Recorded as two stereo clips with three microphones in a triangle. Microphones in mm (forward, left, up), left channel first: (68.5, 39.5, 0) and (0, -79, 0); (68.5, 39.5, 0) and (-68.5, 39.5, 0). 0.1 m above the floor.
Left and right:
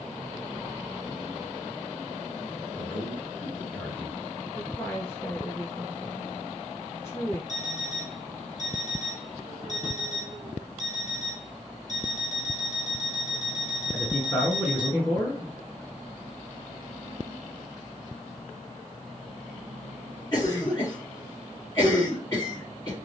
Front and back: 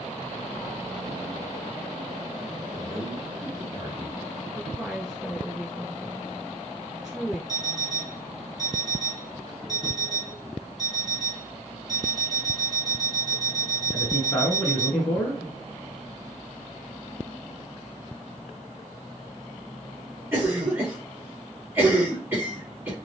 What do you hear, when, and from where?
2.7 s a man speaking: 130° left, 2.0 m
4.5 s a woman speaking: 95° left, 1.1 m
7.5 s an alarm clock: 60° left, 1.7 m
13.9 s a man speaking: 35° left, 1.1 m
20.3 s a cough: 115° left, 1.9 m